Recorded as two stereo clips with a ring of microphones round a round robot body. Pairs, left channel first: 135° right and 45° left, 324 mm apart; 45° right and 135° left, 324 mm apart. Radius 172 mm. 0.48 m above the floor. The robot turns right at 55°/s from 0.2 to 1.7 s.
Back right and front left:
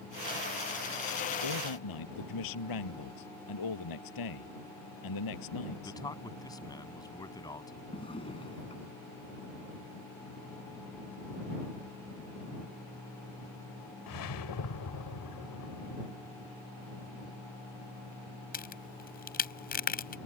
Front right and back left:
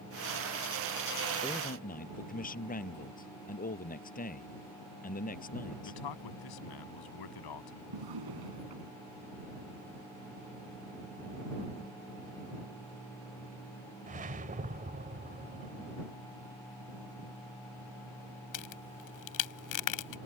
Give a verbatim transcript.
All that night the commission wrangled, and all the next day, and the next night. The talk with this man was worth it all to me.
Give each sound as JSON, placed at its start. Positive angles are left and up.
{"t": 1.4, "sound": "a man speaking", "azimuth_deg": -125}
{"t": 5.8, "sound": "a man speaking", "azimuth_deg": -55}
{"t": 7.9, "sound": "a drawer", "azimuth_deg": 150}
{"t": 14.1, "sound": "a whoosh", "azimuth_deg": -160}
{"t": 18.5, "sound": "a crack", "azimuth_deg": -70}